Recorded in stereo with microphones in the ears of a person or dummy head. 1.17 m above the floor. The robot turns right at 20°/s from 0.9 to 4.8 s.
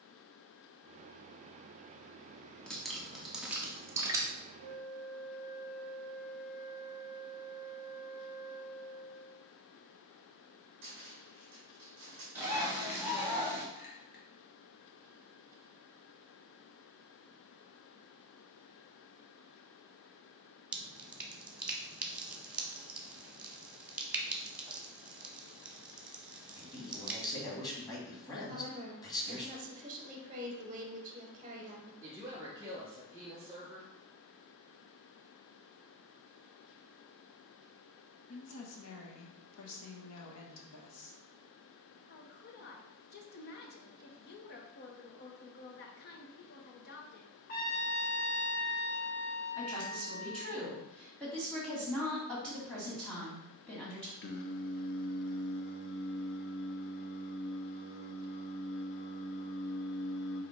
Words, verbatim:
Maybe when I say I wish we might be friends, However, that I scares. cannot sufficiently praise the way in which you have carried out. Did you ever kill a subpoena server? Princess Mary, foreseeing no end to this. How could I? Just imagine if you were a poor little orphan girl that kind people had adopted. I trust this will be true, but this work has not, up to the present time, been undertaken.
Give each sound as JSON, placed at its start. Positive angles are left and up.
{"t": 2.7, "sound": "dripping", "side_deg": 5, "distance_m": 0.5}
{"t": 4.6, "sound": "a flute", "side_deg": -60, "distance_m": 1.0}
{"t": 10.8, "sound": "a cupboard door", "side_deg": -50, "distance_m": 1.6}
{"t": 12.3, "sound": "a bird", "side_deg": -10, "distance_m": 1.9}
{"t": 13.8, "sound": "a clink", "side_deg": 55, "distance_m": 0.8}
{"t": 20.7, "sound": "dripping", "side_deg": -5, "distance_m": 0.9}
{"t": 26.6, "sound": "a man speaking", "side_deg": 20, "distance_m": 1.6}
{"t": 28.5, "sound": "a woman speaking", "side_deg": -25, "distance_m": 0.7}
{"t": 32.0, "sound": "a woman speaking", "side_deg": -15, "distance_m": 0.6}
{"t": 38.3, "sound": "a woman speaking", "side_deg": 85, "distance_m": 0.9}
{"t": 42.1, "sound": "a woman speaking", "side_deg": 50, "distance_m": 0.8}
{"t": 47.5, "sound": "a trumpet", "side_deg": 40, "distance_m": 0.8}
{"t": 49.6, "sound": "a woman speaking", "side_deg": 0, "distance_m": 1.8}
{"t": 54.2, "sound": "singing", "side_deg": 55, "distance_m": 0.6}